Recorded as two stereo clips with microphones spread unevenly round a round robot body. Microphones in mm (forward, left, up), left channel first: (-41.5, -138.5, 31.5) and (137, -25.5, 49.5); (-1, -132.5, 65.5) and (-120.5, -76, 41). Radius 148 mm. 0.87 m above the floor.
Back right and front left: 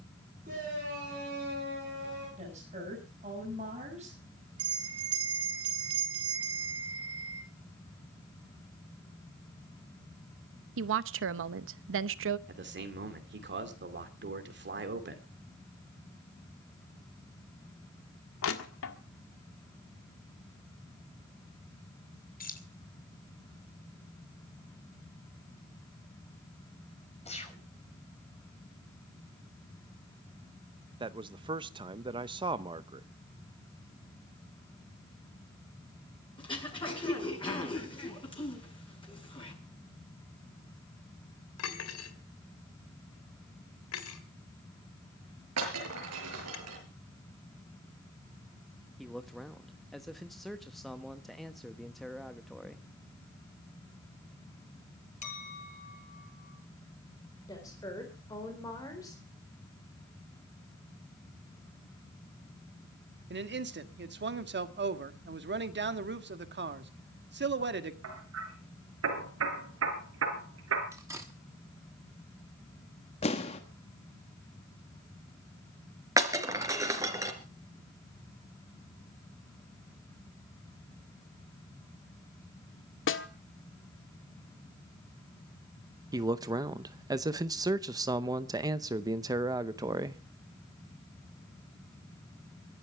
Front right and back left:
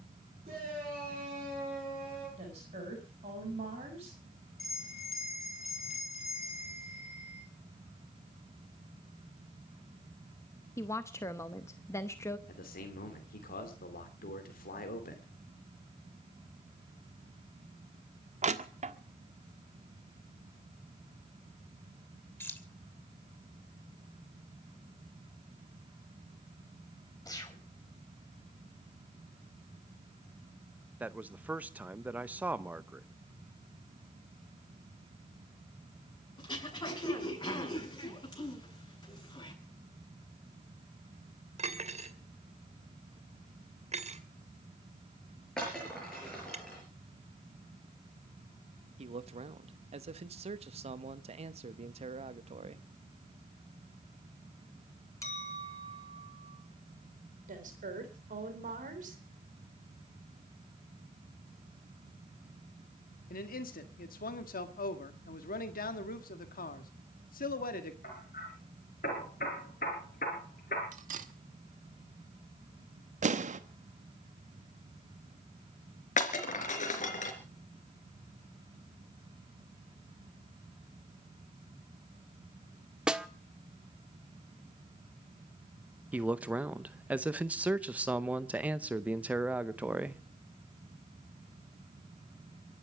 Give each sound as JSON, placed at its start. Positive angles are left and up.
{"t": 0.5, "sound": "a shout", "azimuth_deg": 95, "distance_m": 7.5}
{"t": 2.4, "sound": "a woman speaking", "azimuth_deg": 100, "distance_m": 6.0}
{"t": 4.6, "sound": "a bell", "azimuth_deg": 40, "distance_m": 7.5}
{"t": 10.8, "sound": "a woman speaking", "azimuth_deg": 50, "distance_m": 0.7}
{"t": 12.5, "sound": "a man speaking", "azimuth_deg": -5, "distance_m": 2.5}
{"t": 18.4, "sound": "crushing", "azimuth_deg": -175, "distance_m": 1.5}
{"t": 22.4, "sound": "keys jangling", "azimuth_deg": -100, "distance_m": 3.0}
{"t": 27.2, "sound": "a gunshot", "azimuth_deg": -90, "distance_m": 5.0}
{"t": 31.0, "sound": "a man speaking", "azimuth_deg": 95, "distance_m": 0.5}
{"t": 36.4, "sound": "throat clearing", "azimuth_deg": -80, "distance_m": 7.5}
{"t": 41.6, "sound": "cutlery clinking", "azimuth_deg": -170, "distance_m": 2.0}
{"t": 45.6, "sound": "breaking glass", "azimuth_deg": 60, "distance_m": 6.5}
{"t": 49.0, "sound": "a man speaking", "azimuth_deg": 125, "distance_m": 0.8}
{"t": 55.2, "sound": "a clink", "azimuth_deg": -90, "distance_m": 9.0}
{"t": 57.5, "sound": "a woman speaking", "azimuth_deg": 135, "distance_m": 4.0}
{"t": 63.3, "sound": "a man speaking", "azimuth_deg": -5, "distance_m": 1.8}
{"t": 68.0, "sound": "hammering", "azimuth_deg": 30, "distance_m": 4.5}
{"t": 70.9, "sound": "cutlery clinking", "azimuth_deg": 115, "distance_m": 0.8}
{"t": 73.2, "sound": "an explosion", "azimuth_deg": 150, "distance_m": 1.3}
{"t": 76.2, "sound": "breaking glass", "azimuth_deg": -40, "distance_m": 3.5}
{"t": 83.1, "sound": "a snare drum", "azimuth_deg": -120, "distance_m": 1.5}
{"t": 86.1, "sound": "a man speaking", "azimuth_deg": 100, "distance_m": 0.7}